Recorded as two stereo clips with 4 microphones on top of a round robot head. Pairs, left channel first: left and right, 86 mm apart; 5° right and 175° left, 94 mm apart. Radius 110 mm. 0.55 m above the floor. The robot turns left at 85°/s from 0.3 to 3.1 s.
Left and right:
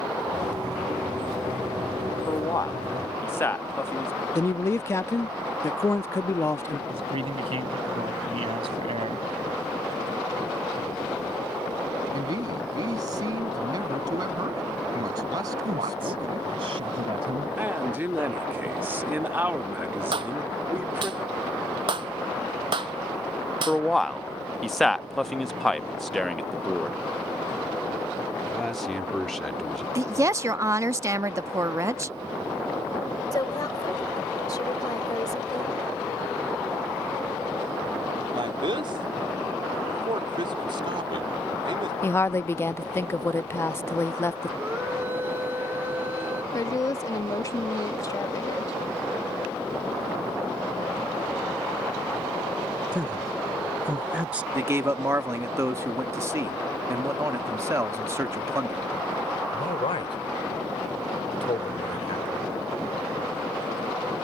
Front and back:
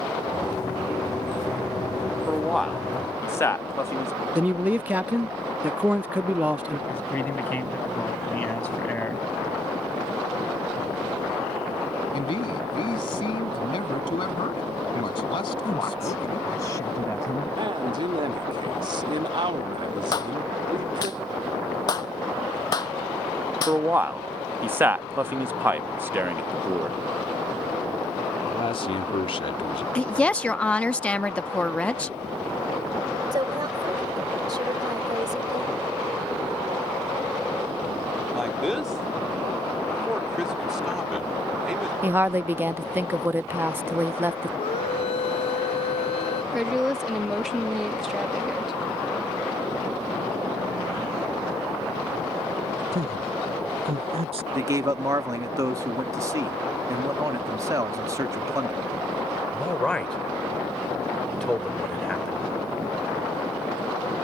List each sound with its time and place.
2.3 s a man speaking: 115° left; by 4.2 s 45° left
4.3 s a man speaking: 115° left
6.9 s a man speaking: 75° right
12.1 s a man speaking: 40° right
15.7 s a man speaking: 65° right
17.6 s a man speaking: 155° right
20.1 s a clap: 55° right
23.7 s a man speaking: 175° left
28.5 s a man speaking: 5° left
29.9 s a woman speaking: 70° right
33.3 s a woman speaking: 135° left
38.3 s a man speaking: 100° right
42.0 s a woman speaking: 125° left
44.6 s a scream: 20° right
46.5 s a woman speaking: 95° left
52.9 s a man speaking: 165° right
54.5 s a man speaking: 140° right
59.5 s a man speaking: 80° left